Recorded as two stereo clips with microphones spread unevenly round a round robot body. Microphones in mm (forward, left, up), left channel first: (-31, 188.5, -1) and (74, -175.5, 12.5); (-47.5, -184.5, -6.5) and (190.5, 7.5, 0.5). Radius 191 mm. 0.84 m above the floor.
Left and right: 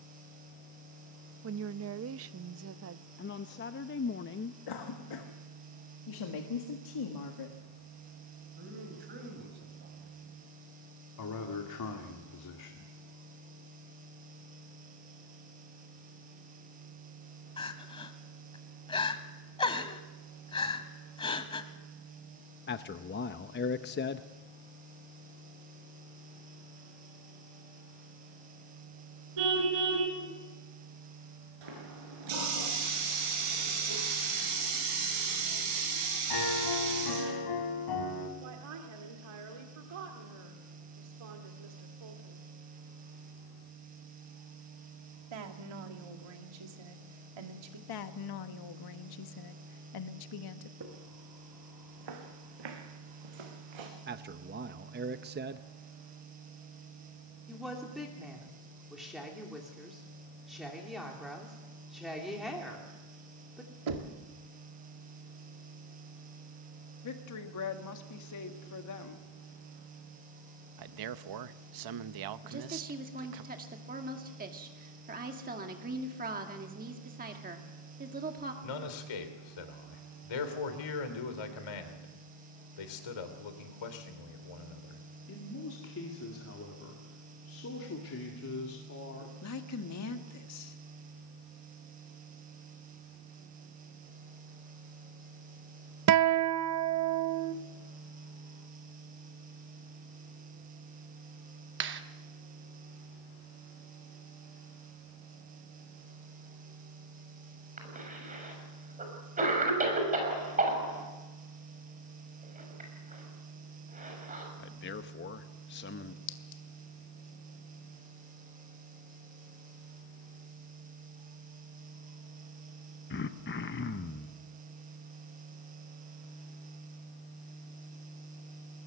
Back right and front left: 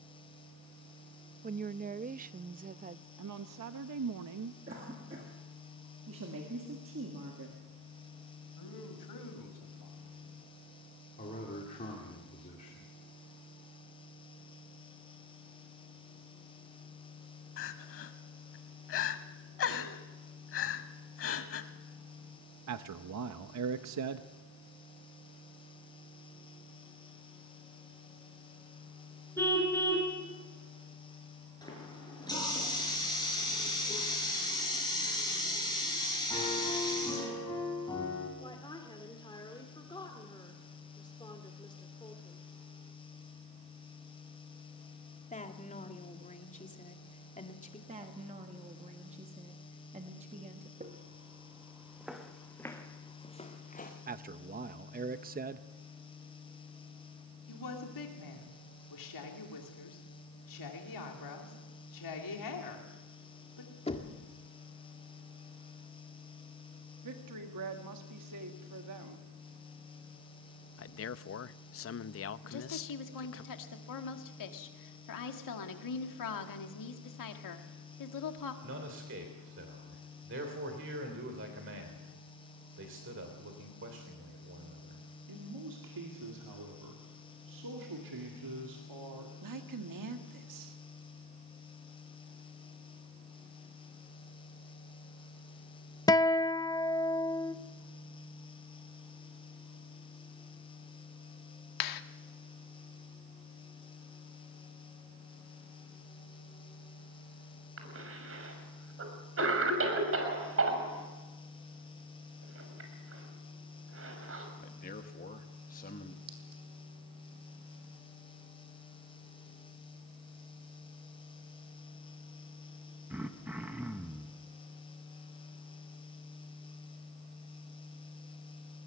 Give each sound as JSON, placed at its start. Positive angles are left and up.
{"t": 1.4, "sound": "a woman speaking", "azimuth_deg": -25, "distance_m": 0.5}
{"t": 3.2, "sound": "a woman speaking", "azimuth_deg": 55, "distance_m": 0.5}
{"t": 4.7, "sound": "a cough", "azimuth_deg": 105, "distance_m": 1.5}
{"t": 6.1, "sound": "a woman speaking", "azimuth_deg": 90, "distance_m": 1.7}
{"t": 8.6, "sound": "a man speaking", "azimuth_deg": -140, "distance_m": 4.0}
{"t": 11.2, "sound": "a man speaking", "azimuth_deg": 150, "distance_m": 1.9}
{"t": 17.6, "sound": "crying", "azimuth_deg": 180, "distance_m": 0.9}
{"t": 22.7, "sound": "a man speaking", "azimuth_deg": 50, "distance_m": 0.6}
{"t": 29.4, "sound": "a car horn", "azimuth_deg": -60, "distance_m": 5.5}
{"t": 31.6, "sound": "a running tap", "azimuth_deg": -65, "distance_m": 8.0}
{"t": 36.3, "sound": "a piano", "azimuth_deg": 140, "distance_m": 3.0}
{"t": 38.4, "sound": "a woman speaking", "azimuth_deg": -65, "distance_m": 2.0}
{"t": 45.3, "sound": "a woman speaking", "azimuth_deg": -75, "distance_m": 2.5}
{"t": 47.9, "sound": "a woman speaking", "azimuth_deg": 110, "distance_m": 1.2}
{"t": 50.8, "sound": "footsteps", "azimuth_deg": -25, "distance_m": 3.5}
{"t": 54.1, "sound": "a man speaking", "azimuth_deg": -15, "distance_m": 0.7}
{"t": 57.5, "sound": "a woman speaking", "azimuth_deg": -165, "distance_m": 2.5}
{"t": 63.9, "sound": "knocking", "azimuth_deg": -70, "distance_m": 1.8}
{"t": 67.0, "sound": "a woman speaking", "azimuth_deg": 70, "distance_m": 1.8}
{"t": 70.8, "sound": "a man speaking", "azimuth_deg": -100, "distance_m": 0.6}
{"t": 72.4, "sound": "a woman speaking", "azimuth_deg": -140, "distance_m": 2.0}
{"t": 78.6, "sound": "a man speaking", "azimuth_deg": 100, "distance_m": 3.0}
{"t": 85.3, "sound": "a man speaking", "azimuth_deg": 55, "distance_m": 2.0}
{"t": 89.4, "sound": "a woman speaking", "azimuth_deg": 60, "distance_m": 1.7}
{"t": 96.1, "sound": "a guitar", "azimuth_deg": -70, "distance_m": 0.7}
{"t": 101.8, "sound": "a clap", "azimuth_deg": -135, "distance_m": 1.0}
{"t": 107.8, "sound": "a cough", "azimuth_deg": -5, "distance_m": 6.5}
{"t": 114.6, "sound": "a man speaking", "azimuth_deg": 160, "distance_m": 1.0}
{"t": 116.3, "sound": "a clink", "azimuth_deg": 105, "distance_m": 1.3}
{"t": 123.1, "sound": "throat clearing", "azimuth_deg": 120, "distance_m": 0.7}